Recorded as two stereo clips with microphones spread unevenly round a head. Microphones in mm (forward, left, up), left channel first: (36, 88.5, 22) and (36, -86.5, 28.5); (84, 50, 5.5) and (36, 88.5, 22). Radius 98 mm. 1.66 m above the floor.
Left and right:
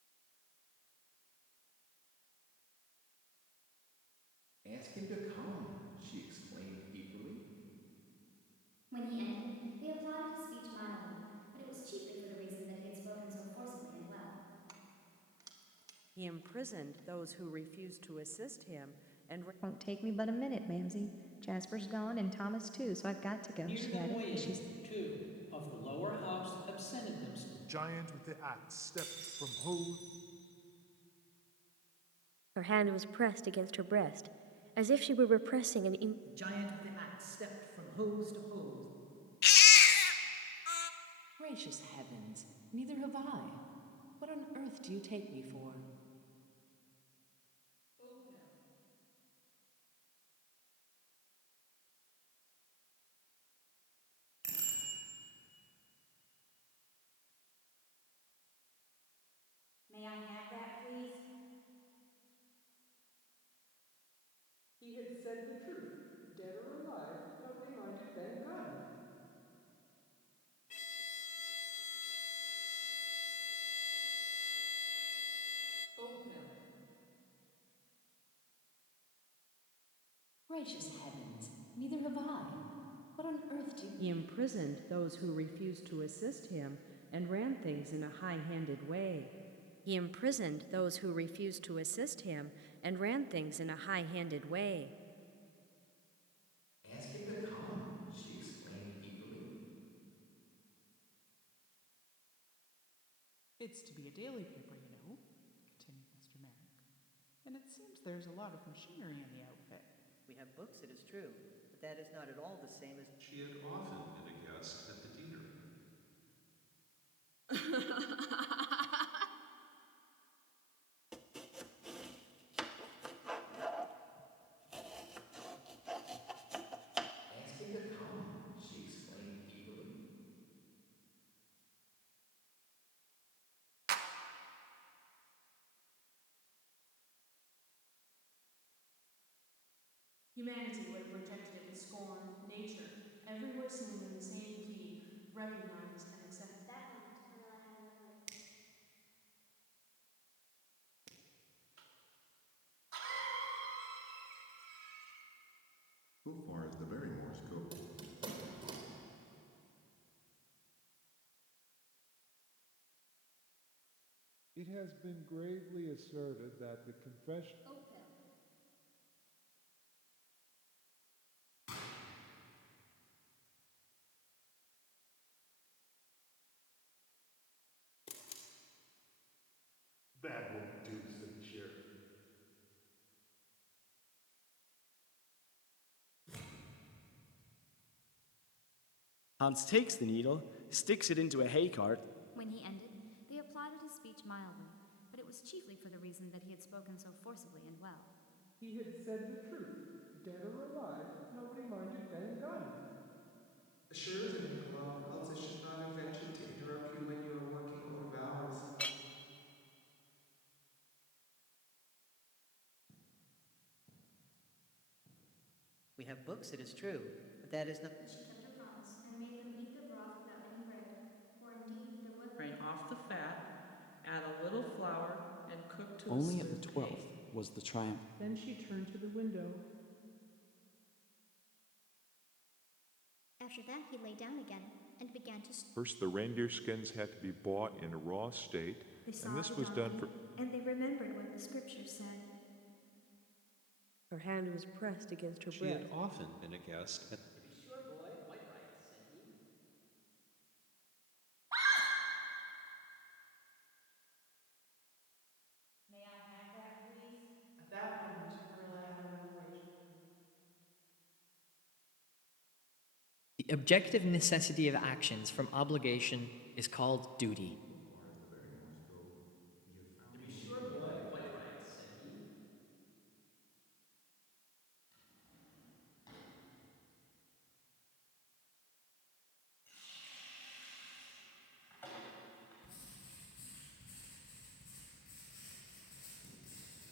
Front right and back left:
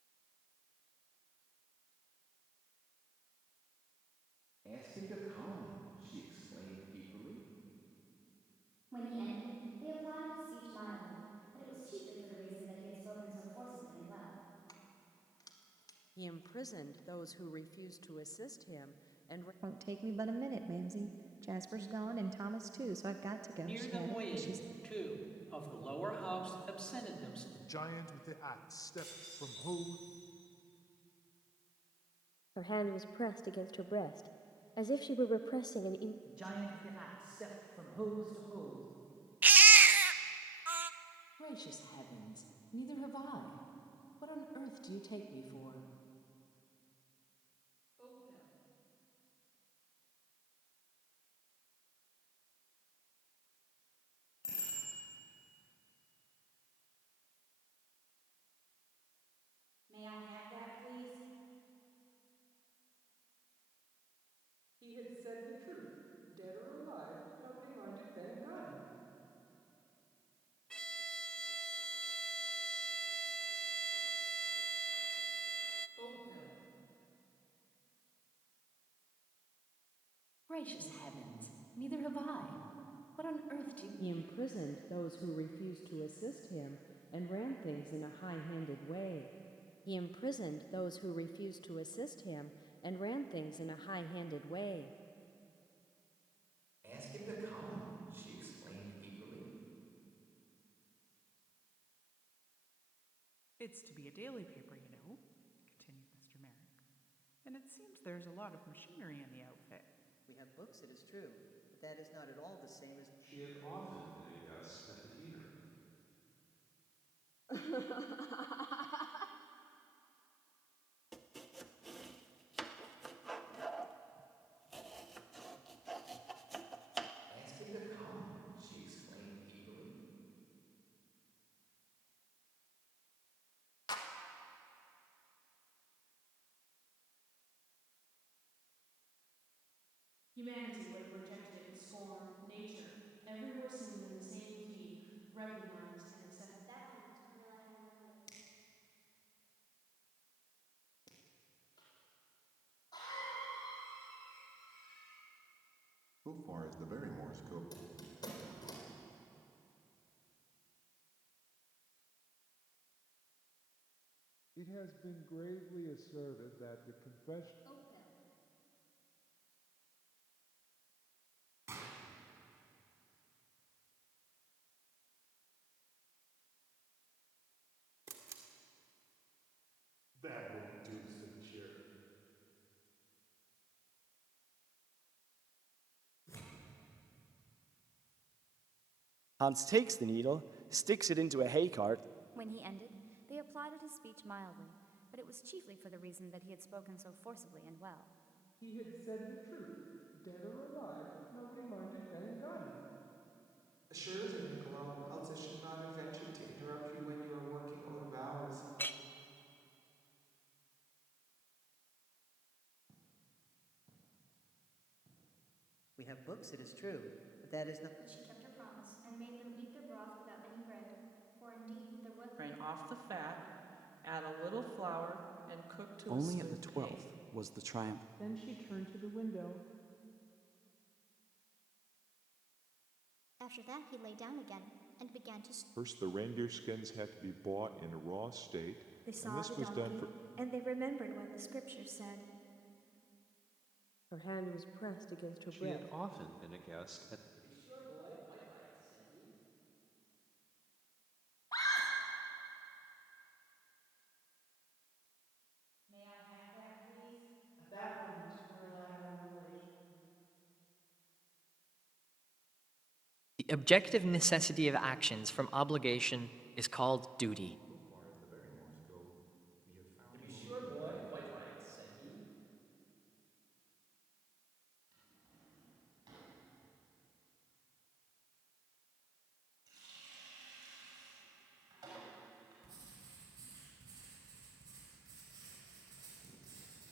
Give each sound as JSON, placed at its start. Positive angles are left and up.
{"t": 4.7, "sound": "a man speaking", "azimuth_deg": -145, "distance_m": 2.5}
{"t": 8.9, "sound": "a woman speaking", "azimuth_deg": -140, "distance_m": 5.0}
{"t": 14.7, "sound": "keys jangling", "azimuth_deg": -20, "distance_m": 2.0}
{"t": 16.2, "sound": "a woman speaking", "azimuth_deg": -15, "distance_m": 1.0}
{"t": 19.6, "sound": "a woman speaking", "azimuth_deg": 175, "distance_m": 1.0}
{"t": 23.6, "sound": "a man speaking", "azimuth_deg": 40, "distance_m": 4.5}
{"t": 27.6, "sound": "a man speaking", "azimuth_deg": -15, "distance_m": 1.2}
{"t": 29.0, "sound": "dishes clattering", "azimuth_deg": -135, "distance_m": 4.0}
{"t": 32.6, "sound": "a woman speaking", "azimuth_deg": -70, "distance_m": 0.6}
{"t": 36.2, "sound": "a man speaking", "azimuth_deg": -135, "distance_m": 3.0}
{"t": 39.4, "sound": "a baby crying", "azimuth_deg": 110, "distance_m": 0.8}
{"t": 41.4, "sound": "a woman speaking", "azimuth_deg": -45, "distance_m": 1.9}
{"t": 48.0, "sound": "a woman speaking", "azimuth_deg": 45, "distance_m": 6.5}
{"t": 54.4, "sound": "a bicycle bell", "azimuth_deg": -65, "distance_m": 6.0}
{"t": 59.9, "sound": "a woman speaking", "azimuth_deg": 170, "distance_m": 5.0}
{"t": 64.8, "sound": "a woman speaking", "azimuth_deg": 160, "distance_m": 5.0}
{"t": 70.7, "sound": "a violin", "azimuth_deg": 40, "distance_m": 1.1}
{"t": 76.0, "sound": "a woman speaking", "azimuth_deg": -30, "distance_m": 5.5}
{"t": 80.5, "sound": "a woman speaking", "azimuth_deg": 30, "distance_m": 4.0}
{"t": 84.0, "sound": "a woman speaking", "azimuth_deg": -70, "distance_m": 0.8}
{"t": 89.9, "sound": "a woman speaking", "azimuth_deg": -75, "distance_m": 0.7}
{"t": 96.8, "sound": "a man speaking", "azimuth_deg": 90, "distance_m": 8.5}
{"t": 103.6, "sound": "a woman speaking", "azimuth_deg": 25, "distance_m": 1.2}
{"t": 110.3, "sound": "a man speaking", "azimuth_deg": -10, "distance_m": 1.8}
{"t": 113.2, "sound": "a man speaking", "azimuth_deg": -115, "distance_m": 5.0}
{"t": 117.5, "sound": "laughter", "azimuth_deg": -115, "distance_m": 0.8}
{"t": 121.1, "sound": "chopping", "azimuth_deg": -170, "distance_m": 0.7}
{"t": 127.3, "sound": "a man speaking", "azimuth_deg": 160, "distance_m": 6.0}
{"t": 133.9, "sound": "a clap", "azimuth_deg": -65, "distance_m": 1.4}
{"t": 140.4, "sound": "a woman speaking", "azimuth_deg": -165, "distance_m": 4.0}
{"t": 146.6, "sound": "a woman speaking", "azimuth_deg": 165, "distance_m": 4.5}
{"t": 148.3, "sound": "a finger snap", "azimuth_deg": -70, "distance_m": 2.5}
{"t": 151.8, "sound": "a cough", "azimuth_deg": -85, "distance_m": 4.5}
{"t": 156.2, "sound": "a man speaking", "azimuth_deg": 120, "distance_m": 2.5}
{"t": 157.7, "sound": "a squeak", "azimuth_deg": -30, "distance_m": 4.0}
{"t": 164.6, "sound": "a man speaking", "azimuth_deg": -55, "distance_m": 0.6}
{"t": 167.7, "sound": "a woman speaking", "azimuth_deg": -20, "distance_m": 4.0}
{"t": 171.7, "sound": "a gunshot", "azimuth_deg": 105, "distance_m": 5.0}
{"t": 178.1, "sound": "a camera shutter", "azimuth_deg": 150, "distance_m": 2.0}
{"t": 180.2, "sound": "a man speaking", "azimuth_deg": 175, "distance_m": 3.5}
{"t": 186.3, "sound": "tearing paper", "azimuth_deg": 0, "distance_m": 9.0}
{"t": 189.4, "sound": "a man speaking", "azimuth_deg": 105, "distance_m": 0.5}
{"t": 192.3, "sound": "a woman speaking", "azimuth_deg": 95, "distance_m": 1.2}
{"t": 198.6, "sound": "a woman speaking", "azimuth_deg": -15, "distance_m": 2.5}
{"t": 203.9, "sound": "a woman speaking", "azimuth_deg": 125, "distance_m": 6.0}
{"t": 208.8, "sound": "a clink", "azimuth_deg": 10, "distance_m": 0.7}
{"t": 212.9, "sound": "footsteps", "azimuth_deg": 140, "distance_m": 5.0}
{"t": 216.0, "sound": "a man speaking", "azimuth_deg": 0, "distance_m": 1.4}
{"t": 218.0, "sound": "a woman speaking", "azimuth_deg": 80, "distance_m": 5.5}
{"t": 222.4, "sound": "a woman speaking", "azimuth_deg": 130, "distance_m": 2.5}
{"t": 226.1, "sound": "a man speaking", "azimuth_deg": 155, "distance_m": 0.7}
{"t": 228.2, "sound": "a woman speaking", "azimuth_deg": -135, "distance_m": 0.9}
{"t": 233.4, "sound": "a woman speaking", "azimuth_deg": 145, "distance_m": 1.0}
{"t": 235.8, "sound": "a man speaking", "azimuth_deg": -170, "distance_m": 0.5}
{"t": 239.1, "sound": "a woman speaking", "azimuth_deg": 95, "distance_m": 2.5}
{"t": 244.1, "sound": "a woman speaking", "azimuth_deg": -55, "distance_m": 1.0}
{"t": 245.5, "sound": "a man speaking", "azimuth_deg": -140, "distance_m": 0.9}
{"t": 247.3, "sound": "a man speaking", "azimuth_deg": -175, "distance_m": 5.0}
{"t": 251.5, "sound": "a scream", "azimuth_deg": -20, "distance_m": 2.5}
{"t": 255.9, "sound": "a woman speaking", "azimuth_deg": 170, "distance_m": 8.5}
{"t": 257.6, "sound": "a woman speaking", "azimuth_deg": -70, "distance_m": 7.5}
{"t": 263.4, "sound": "a man speaking", "azimuth_deg": 50, "distance_m": 0.6}
{"t": 267.7, "sound": "a man speaking", "azimuth_deg": 85, "distance_m": 5.5}
{"t": 270.1, "sound": "a man speaking", "azimuth_deg": 105, "distance_m": 7.0}
{"t": 274.9, "sound": "a drawer", "azimuth_deg": 160, "distance_m": 8.5}
{"t": 279.7, "sound": "a running tap", "azimuth_deg": 170, "distance_m": 6.0}
{"t": 282.6, "sound": "writing", "azimuth_deg": 140, "distance_m": 8.5}